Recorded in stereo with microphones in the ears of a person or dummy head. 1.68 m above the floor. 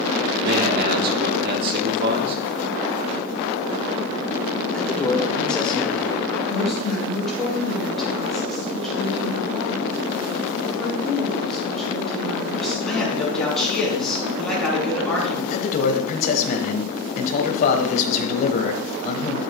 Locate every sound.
0.4 s a man speaking: 55° right (ahead or behind), 1.3 m
4.7 s a man speaking: 5° left (ahead or behind), 1.2 m
6.5 s a woman speaking: centre (ahead or behind), 2.5 m
12.9 s a man speaking: centre (ahead or behind), 4 m
15.5 s a man speaking: 45° left (ahead or behind), 1.5 m